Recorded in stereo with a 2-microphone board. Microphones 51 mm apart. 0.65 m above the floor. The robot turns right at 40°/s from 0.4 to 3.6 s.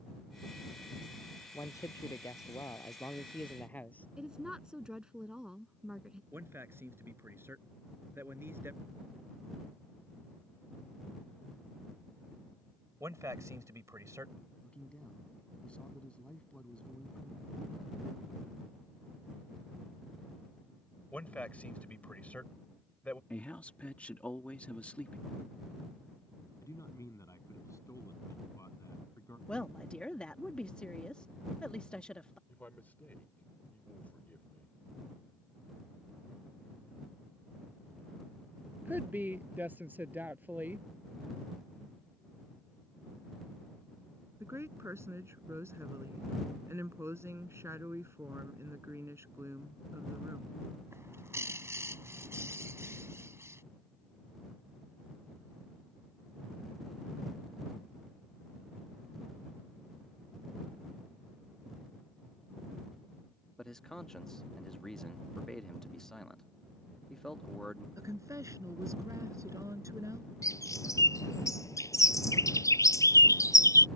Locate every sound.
1.5 s a man speaking: 65° left; by 4.1 s 150° left
4.2 s a woman speaking: 15° right (ahead or behind)
6.3 s a man speaking: 45° right (ahead or behind)
13.0 s a man speaking: 75° right (ahead or behind)
14.6 s a man speaking: 20° left (ahead or behind)
21.1 s a man speaking: 25° left (ahead or behind)
23.3 s a man speaking: 30° left (ahead or behind)
26.6 s a man speaking: 75° left (ahead or behind)
29.5 s a woman speaking: 20° left (ahead or behind)
32.5 s a man speaking: 35° left (ahead or behind)
38.9 s a woman speaking: 35° right (ahead or behind)
44.4 s a woman speaking: 55° right (ahead or behind)
50.9 s a bird: 55° right (ahead or behind)
63.6 s a man speaking: 10° left (ahead or behind)
68.0 s a woman speaking: 80° right
70.4 s a bird: 85° left